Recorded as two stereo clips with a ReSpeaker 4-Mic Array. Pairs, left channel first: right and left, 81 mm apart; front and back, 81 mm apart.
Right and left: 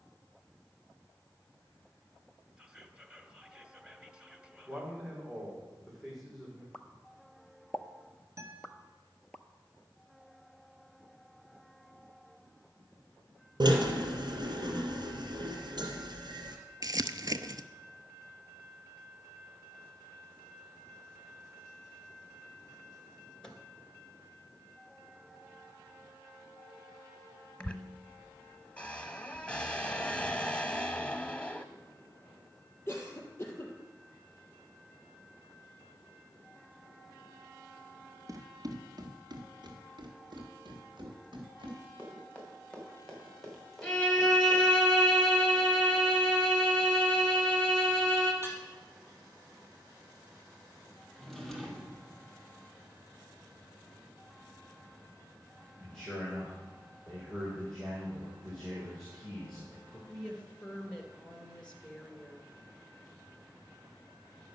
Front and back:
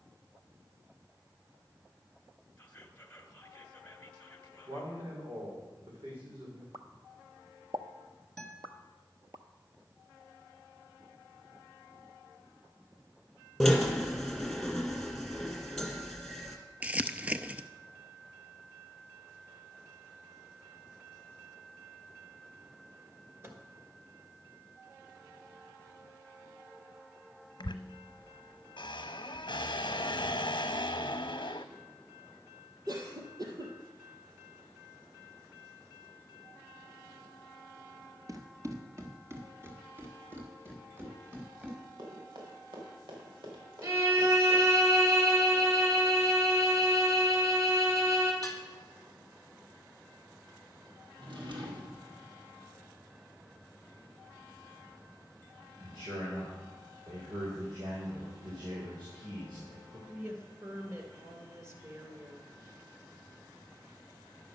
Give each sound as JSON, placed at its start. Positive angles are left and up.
{"t": 2.6, "sound": "whispering", "azimuth_deg": 20, "distance_m": 1.2}
{"t": 4.7, "sound": "a man speaking", "azimuth_deg": 180, "distance_m": 5.0}
{"t": 6.7, "sound": "a pop", "azimuth_deg": -165, "distance_m": 0.5}
{"t": 8.4, "sound": "a guitar", "azimuth_deg": 85, "distance_m": 1.4}
{"t": 13.6, "sound": "a drill", "azimuth_deg": 90, "distance_m": 2.0}
{"t": 16.8, "sound": "crumpling", "azimuth_deg": 110, "distance_m": 0.5}
{"t": 23.4, "sound": "a microwave", "azimuth_deg": -165, "distance_m": 1.4}
{"t": 27.6, "sound": "a squeak", "azimuth_deg": -15, "distance_m": 0.8}
{"t": 32.9, "sound": "a cough", "azimuth_deg": -145, "distance_m": 3.0}
{"t": 38.3, "sound": "running footsteps", "azimuth_deg": 135, "distance_m": 1.3}
{"t": 42.0, "sound": "running footsteps", "azimuth_deg": -160, "distance_m": 4.0}
{"t": 43.8, "sound": "a violin", "azimuth_deg": -160, "distance_m": 2.0}
{"t": 48.4, "sound": "dishes clattering", "azimuth_deg": 150, "distance_m": 1.9}
{"t": 51.2, "sound": "a drawer", "azimuth_deg": -175, "distance_m": 2.0}
{"t": 55.8, "sound": "a man speaking", "azimuth_deg": -175, "distance_m": 4.5}
{"t": 60.1, "sound": "a woman speaking", "azimuth_deg": -160, "distance_m": 1.8}